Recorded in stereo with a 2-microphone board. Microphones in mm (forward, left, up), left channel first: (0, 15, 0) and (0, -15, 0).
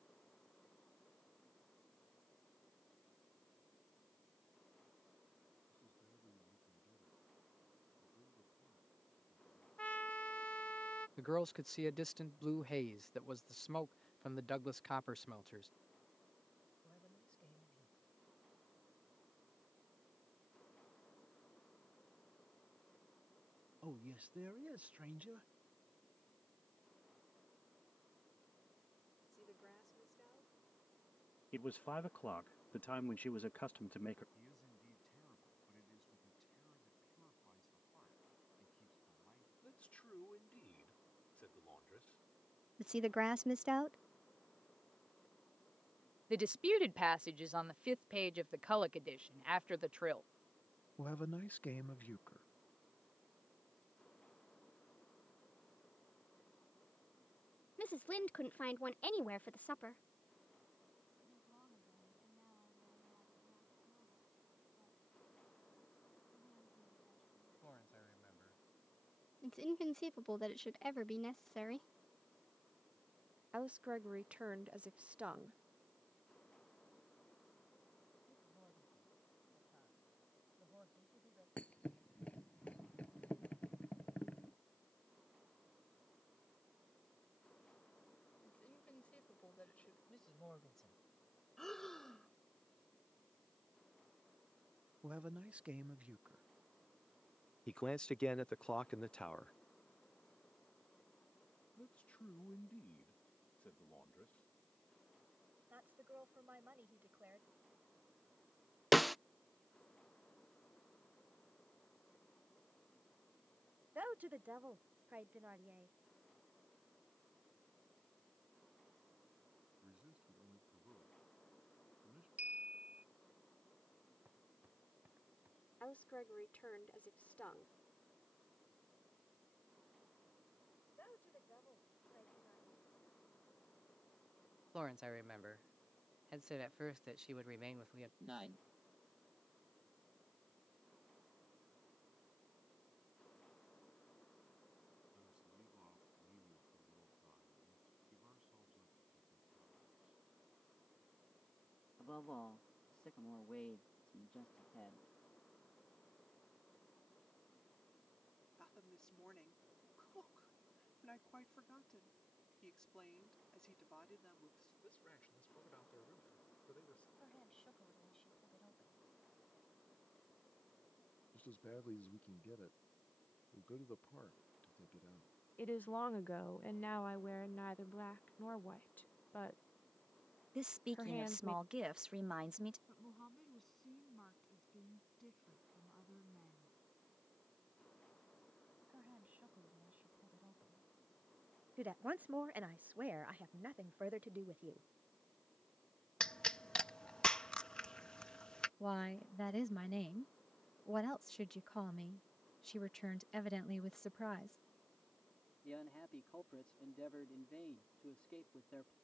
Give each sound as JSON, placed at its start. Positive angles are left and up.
{"t": 5.7, "sound": "a man speaking", "side_deg": 80}
{"t": 9.8, "sound": "a trumpet", "side_deg": 45}
{"t": 11.2, "sound": "a man speaking", "side_deg": 10}
{"t": 16.8, "sound": "a man speaking", "side_deg": 35}
{"t": 23.8, "sound": "a man speaking", "side_deg": -50}
{"t": 29.2, "sound": "a woman speaking", "side_deg": 5}
{"t": 31.5, "sound": "a man speaking", "side_deg": 65}
{"t": 34.3, "sound": "a man speaking", "side_deg": 5}
{"t": 39.6, "sound": "a man speaking", "side_deg": 50}
{"t": 42.8, "sound": "a woman speaking", "side_deg": -25}
{"t": 46.3, "sound": "a woman speaking", "side_deg": -35}
{"t": 51.0, "sound": "a man speaking", "side_deg": 70}
{"t": 57.8, "sound": "a woman speaking", "side_deg": 60}
{"t": 61.2, "sound": "a woman speaking", "side_deg": -5}
{"t": 67.6, "sound": "a man speaking", "side_deg": 60}
{"t": 69.4, "sound": "a woman speaking", "side_deg": 15}
{"t": 73.5, "sound": "a woman speaking", "side_deg": -45}
{"t": 78.3, "sound": "a woman speaking", "side_deg": -15}
{"t": 81.6, "sound": "a thud", "side_deg": 50}
{"t": 88.4, "sound": "a woman speaking", "side_deg": 45}
{"t": 90.1, "sound": "a woman speaking", "side_deg": 15}
{"t": 91.6, "sound": "breathing", "side_deg": 15}
{"t": 95.0, "sound": "a man speaking", "side_deg": -45}
{"t": 97.7, "sound": "a man speaking", "side_deg": 30}
{"t": 101.8, "sound": "a man speaking", "side_deg": 60}
{"t": 105.7, "sound": "a woman speaking", "side_deg": -80}
{"t": 108.9, "sound": "a snare drum", "side_deg": 0}
{"t": 114.0, "sound": "a woman speaking", "side_deg": -65}
{"t": 119.8, "sound": "a man speaking", "side_deg": -40}
{"t": 122.4, "sound": "a clink", "side_deg": -60}
{"t": 124.2, "sound": "footsteps", "side_deg": -80}
{"t": 125.8, "sound": "a woman speaking", "side_deg": 55}
{"t": 131.0, "sound": "a woman speaking", "side_deg": 85}
{"t": 134.7, "sound": "a man speaking", "side_deg": -20}
{"t": 138.2, "sound": "a man speaking", "side_deg": -25}
{"t": 145.1, "sound": "a man speaking", "side_deg": -35}
{"t": 152.0, "sound": "a man speaking", "side_deg": 40}
{"t": 158.6, "sound": "a woman speaking", "side_deg": 25}
{"t": 164.8, "sound": "a man speaking", "side_deg": 45}
{"t": 167.2, "sound": "a woman speaking", "side_deg": 15}
{"t": 171.3, "sound": "a man speaking", "side_deg": 60}
{"t": 175.6, "sound": "a woman speaking", "side_deg": 65}
{"t": 180.6, "sound": "a woman speaking", "side_deg": -30}
{"t": 182.9, "sound": "a woman speaking", "side_deg": 10}
{"t": 188.9, "sound": "a woman speaking", "side_deg": -60}
{"t": 191.8, "sound": "a woman speaking", "side_deg": -65}
{"t": 196.2, "sound": "a pop", "side_deg": 30}
{"t": 198.8, "sound": "a woman speaking", "side_deg": 15}
{"t": 205.6, "sound": "a man speaking", "side_deg": 40}